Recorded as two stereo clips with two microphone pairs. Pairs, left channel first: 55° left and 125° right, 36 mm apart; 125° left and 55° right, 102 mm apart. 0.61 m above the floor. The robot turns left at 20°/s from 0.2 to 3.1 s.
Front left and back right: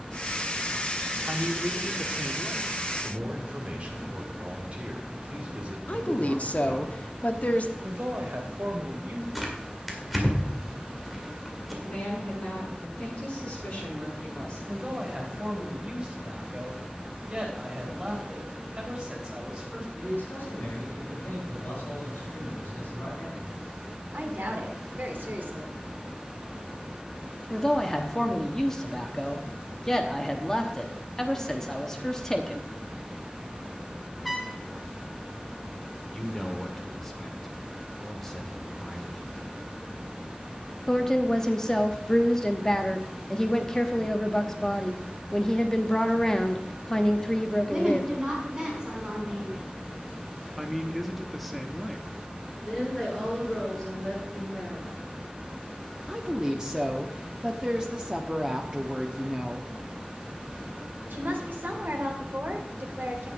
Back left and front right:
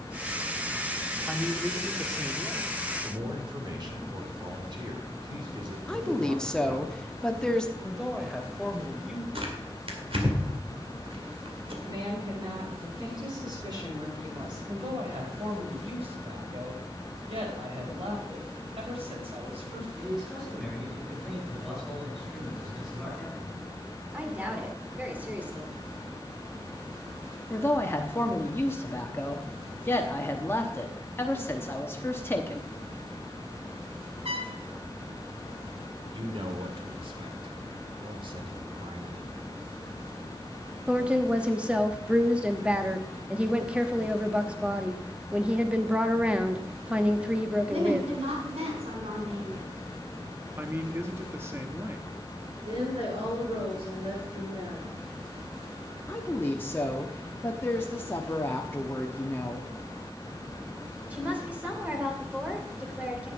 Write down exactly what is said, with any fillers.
Are you leaving the stadium? For more information or to volunteer, please visit... I believe so, but there's... Although I have formally used it. The man had not the faintest suspicion where he was. Although I have formally used tobacco, yet I have allowed it ever since I was first... It is customary to contain the muscle extremities, Miss Wagner. I doubt it, very seriously. Although I had formerly used tobacco, yet I had left it ever since I was first taken. You know what to expect. Don't set it behind you. Thornton was himself bruised and battered, and he went carefully over Buck's body. When he had been brought around, finding three broken ribs. Women do not fence on non-being. I mean, isn't it the same length? Then they all arose and left the room. I believe so, but there's the supper afterward, you know. She must be somewhere about the fort, declared Captain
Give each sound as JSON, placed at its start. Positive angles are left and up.
{"t": 1.3, "sound": "a man speaking", "azimuth_deg": -130, "distance_m": 1.3}
{"t": 3.0, "sound": "a man speaking", "azimuth_deg": -80, "distance_m": 2.0}
{"t": 5.9, "sound": "a woman speaking", "azimuth_deg": 50, "distance_m": 0.9}
{"t": 7.8, "sound": "a man speaking", "azimuth_deg": -140, "distance_m": 2.0}
{"t": 9.3, "sound": "tearing paper", "azimuth_deg": -40, "distance_m": 2.0}
{"t": 11.8, "sound": "a woman speaking", "azimuth_deg": -10, "distance_m": 8.0}
{"t": 14.7, "sound": "a man speaking", "azimuth_deg": -65, "distance_m": 4.0}
{"t": 20.0, "sound": "a man speaking", "azimuth_deg": 35, "distance_m": 6.5}
{"t": 24.1, "sound": "a woman speaking", "azimuth_deg": -125, "distance_m": 2.0}
{"t": 27.5, "sound": "a man speaking", "azimuth_deg": 110, "distance_m": 1.0}
{"t": 34.2, "sound": "a trumpet", "azimuth_deg": -35, "distance_m": 1.2}
{"t": 36.1, "sound": "a man speaking", "azimuth_deg": -30, "distance_m": 1.8}
{"t": 40.9, "sound": "a woman speaking", "azimuth_deg": 5, "distance_m": 0.9}
{"t": 47.7, "sound": "a woman speaking", "azimuth_deg": -55, "distance_m": 4.5}
{"t": 50.6, "sound": "a man speaking", "azimuth_deg": -35, "distance_m": 0.9}
{"t": 52.6, "sound": "a woman speaking", "azimuth_deg": -30, "distance_m": 8.0}
{"t": 56.1, "sound": "a woman speaking", "azimuth_deg": 180, "distance_m": 0.9}
{"t": 61.1, "sound": "a woman speaking", "azimuth_deg": -125, "distance_m": 2.5}